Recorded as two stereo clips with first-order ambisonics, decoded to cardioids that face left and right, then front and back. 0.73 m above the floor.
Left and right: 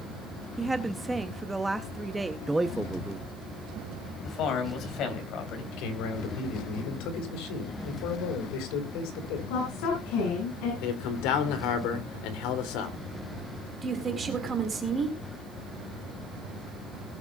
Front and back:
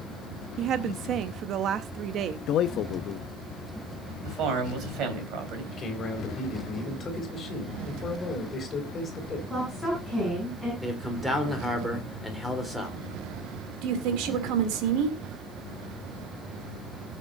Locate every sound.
0.6 s a woman speaking: 165° right, 0.7 m
2.5 s a man speaking: 10° right, 0.5 m
4.2 s a man speaking: 135° left, 3 m
5.7 s a man speaking: 70° left, 4 m
9.5 s a woman speaking: 100° left, 6.5 m
10.8 s a man speaking: 95° left, 2.5 m
13.8 s a woman speaking: 160° right, 2 m